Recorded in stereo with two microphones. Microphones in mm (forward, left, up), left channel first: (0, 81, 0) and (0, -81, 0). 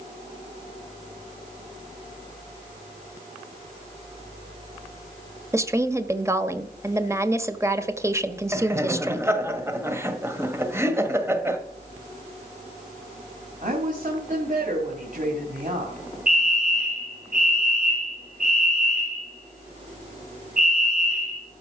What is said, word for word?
The strain had been galling, and the madness of gratification consumed his strength. I was something better when he traded me off.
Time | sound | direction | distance
5.5 | a woman speaking | 15° right (ahead or behind) | 1.2 m
8.5 | laughter | 15° right (ahead or behind) | 1.5 m
13.6 | a woman speaking | 55° right (ahead or behind) | 2.5 m
16.3 | a fire alarm | 60° right (ahead or behind) | 4 m